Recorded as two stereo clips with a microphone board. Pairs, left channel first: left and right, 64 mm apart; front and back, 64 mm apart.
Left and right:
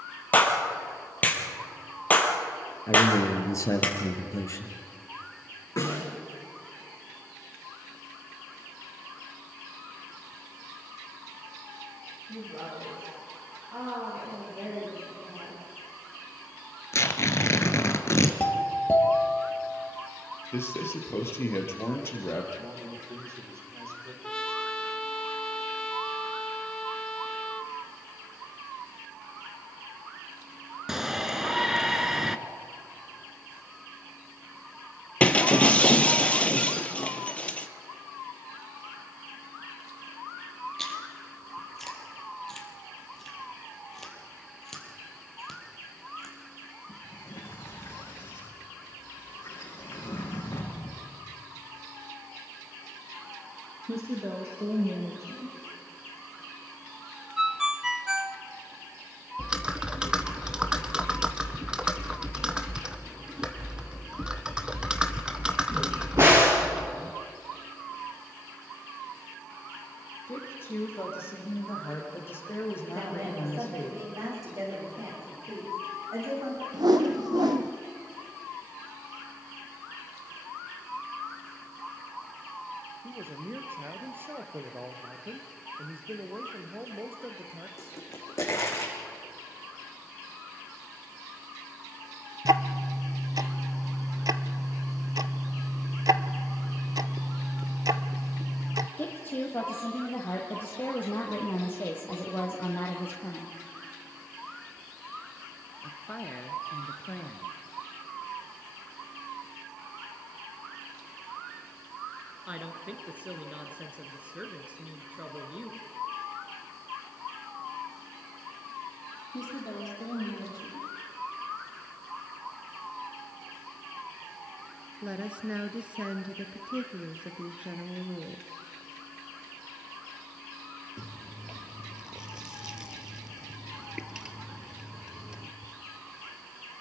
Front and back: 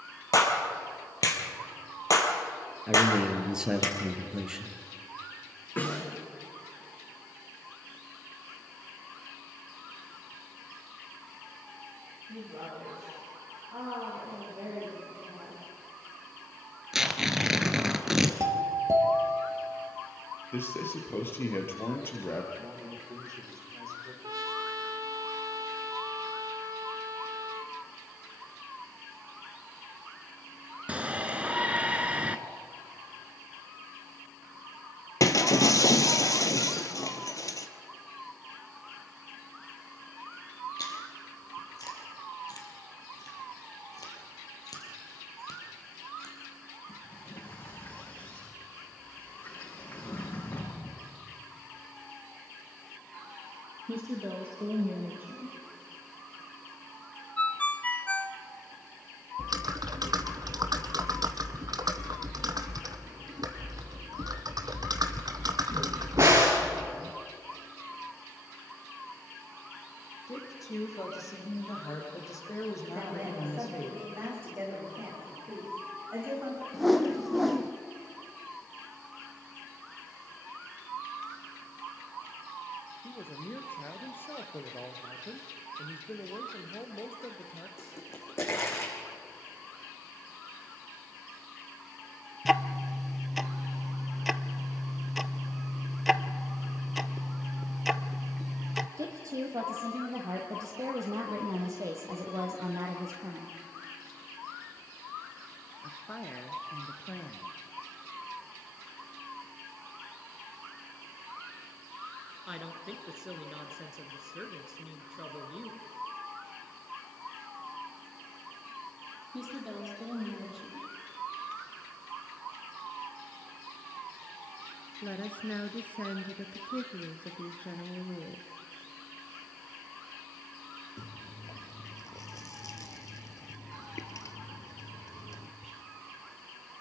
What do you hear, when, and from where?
0.3 s a clap: 25° left, 3 m
2.9 s a man speaking: 105° left, 2.5 m
5.8 s a snare drum: 60° left, 8.5 m
12.3 s a woman speaking: 140° right, 9 m
16.9 s tearing paper: 100° left, 1.4 m
18.4 s a doorbell: 150° left, 3 m
20.5 s a man speaking: 45° left, 3 m
22.6 s a man speaking: 135° right, 4.5 m
24.2 s a trumpet: 165° left, 1.2 m
30.9 s a shout: 160° right, 1.1 m
35.2 s breaking glass: 20° left, 1.3 m
40.8 s chewing: 5° left, 3.5 m
46.9 s a sliding door: 50° left, 7.5 m
53.9 s a woman speaking: 130° right, 3 m
57.4 s a ringtone: 25° right, 0.7 m
59.4 s typing on a keyboard: 170° right, 1.1 m
66.2 s a crack: 140° right, 8 m
70.3 s a woman speaking: 35° left, 4.5 m
72.9 s a woman speaking: 125° right, 9 m
76.7 s a whoosh: 90° right, 1.5 m
83.0 s a man speaking: 45° right, 1.7 m
87.8 s a pop: 45° left, 5.5 m
92.5 s ticking: 90° right, 0.7 m
99.0 s a woman speaking: 150° left, 3 m
105.8 s a woman speaking: 40° left, 1.3 m
112.5 s a woman speaking: 115° right, 1.6 m
119.3 s a woman speaking: 100° left, 4.5 m
125.0 s a woman speaking: 35° right, 1.2 m
131.0 s chewing: 15° right, 1.2 m
135.6 s whispering: 95° left, 2 m